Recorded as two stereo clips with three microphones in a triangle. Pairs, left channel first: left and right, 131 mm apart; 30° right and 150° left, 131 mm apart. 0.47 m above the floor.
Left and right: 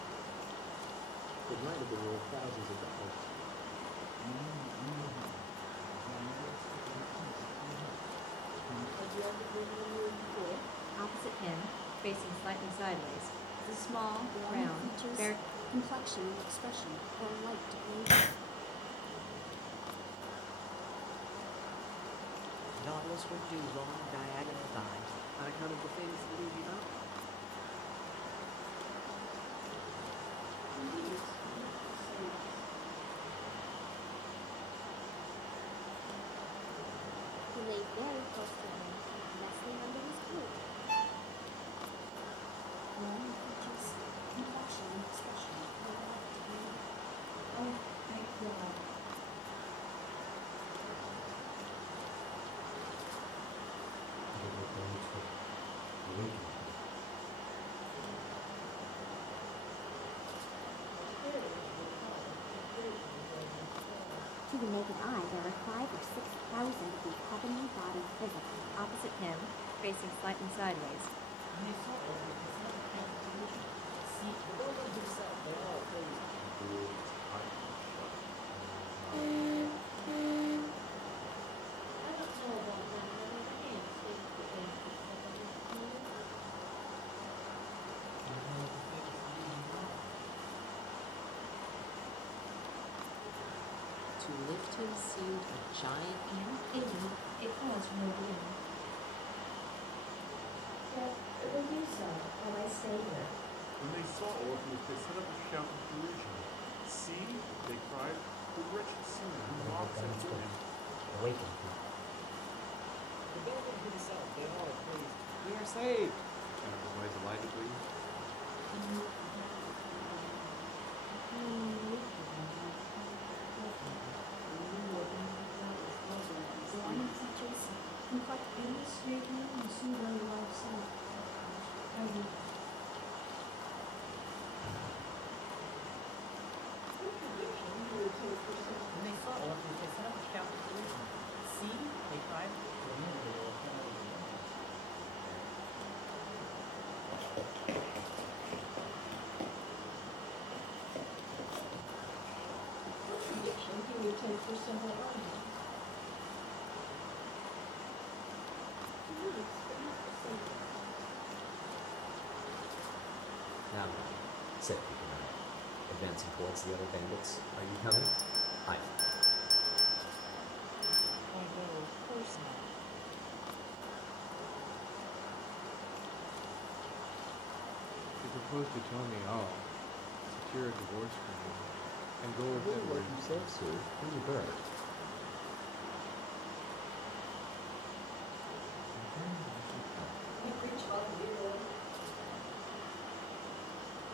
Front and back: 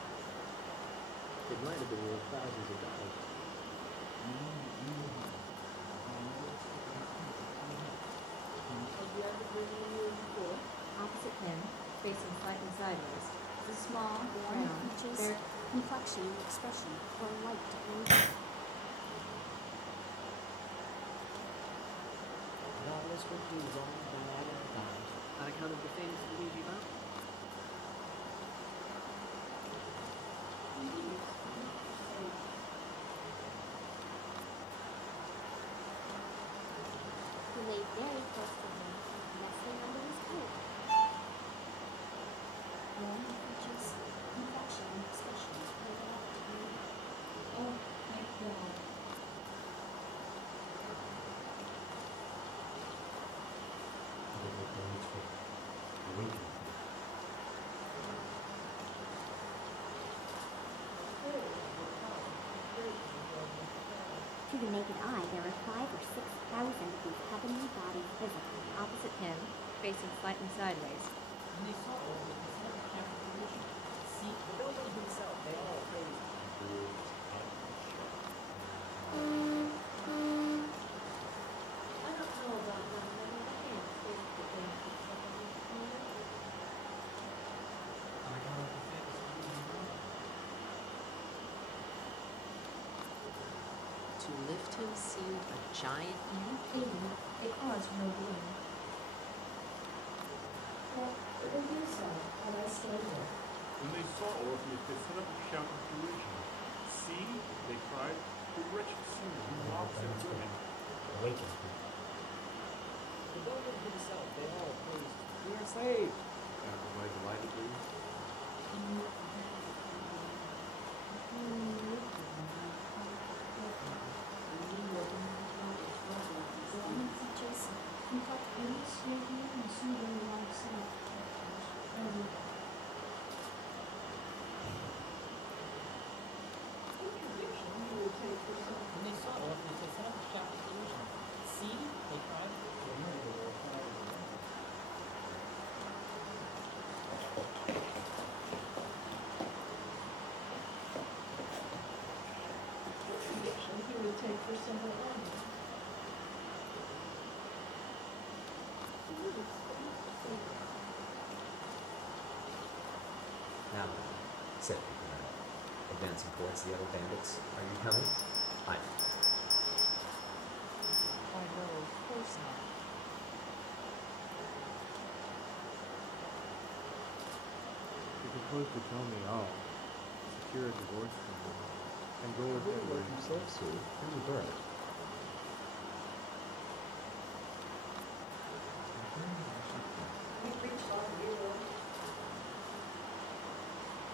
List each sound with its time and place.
1.5 s a man speaking: 105° right, 1.0 m
4.2 s a man speaking: 40° right, 5.5 m
9.0 s a woman speaking: 70° right, 1.3 m
11.0 s a woman speaking: 10° left, 1.1 m
14.3 s a woman speaking: 75° right, 0.8 m
18.1 s a hiss: 120° left, 0.5 m
22.8 s a man speaking: 5° right, 1.6 m
25.4 s a man speaking: 140° right, 0.9 m
30.7 s a woman speaking: 110° right, 3.5 m
37.5 s a woman speaking: 60° right, 1.0 m
40.9 s a violin: 75° right, 2.5 m
43.0 s a woman speaking: 65° right, 2.5 m
47.5 s a woman speaking: 155° right, 6 m
54.3 s a man speaking: 60° left, 2.5 m
61.0 s a woman speaking: 90° left, 1.6 m
64.5 s a woman speaking: 95° left, 0.7 m
68.8 s a woman speaking: 40° left, 0.7 m
71.5 s a man speaking: 70° right, 4.5 m
74.4 s a man speaking: 40° left, 1.8 m
76.4 s a man speaking: 20° right, 3 m
79.1 s an alarm: 75° right, 2.5 m
82.0 s a woman speaking: 85° right, 2 m
88.2 s a man speaking: 120° right, 4 m
94.2 s a woman speaking: 60° left, 0.9 m
96.3 s a woman speaking: 95° right, 2.5 m
100.9 s a woman speaking: 175° right, 5.5 m
103.8 s a man speaking: 145° right, 1.4 m
109.6 s a man speaking: 25° right, 1.8 m
113.3 s a man speaking: 75° right, 1.4 m
115.4 s a man speaking: straight ahead, 1.0 m
118.7 s a woman speaking: 45° right, 5 m
124.5 s a woman speaking: 15° left, 6.5 m
126.7 s a woman speaking: 15° right, 1.3 m
128.6 s a woman speaking: 150° right, 5.5 m
134.6 s an explosion: 175° left, 5.5 m
137.0 s a woman speaking: 150° left, 5.5 m
138.9 s a man speaking: 165° right, 1.7 m
142.8 s a man speaking: 50° right, 6 m
147.1 s footsteps: 55° right, 4 m; by 153.6 s 150° right, 5 m
153.1 s a woman speaking: 135° left, 2.0 m
159.0 s a woman speaking: 5° right, 1.7 m
163.7 s a man speaking: 35° left, 1.4 m
167.9 s a bell: straight behind, 1.9 m
171.3 s a woman speaking: 90° right, 1.0 m
178.2 s a man speaking: 165° left, 0.7 m
182.5 s a man speaking: 30° left, 1.3 m
188.9 s a man speaking: 20° right, 5 m
190.3 s a man speaking: 130° left, 6.5 m